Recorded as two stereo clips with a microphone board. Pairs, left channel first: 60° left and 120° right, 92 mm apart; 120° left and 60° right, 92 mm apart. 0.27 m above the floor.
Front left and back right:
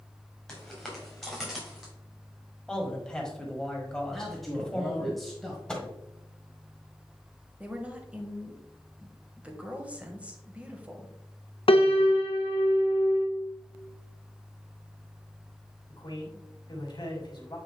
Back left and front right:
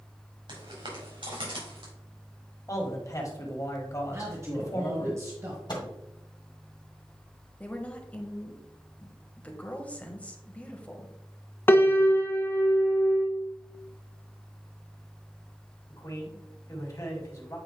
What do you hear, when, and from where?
0.5 s footsteps: 25° right, 3 m; by 1.9 s 35° right, 3.5 m
2.7 s a man speaking: 135° left, 1.5 m
4.1 s a man speaking: 25° right, 1.5 m
5.7 s a microwave: 140° left, 1.6 m
7.6 s a woman speaking: straight behind, 1.0 m
11.7 s a piano: 55° left, 1.0 m
15.9 s a man speaking: 75° left, 2 m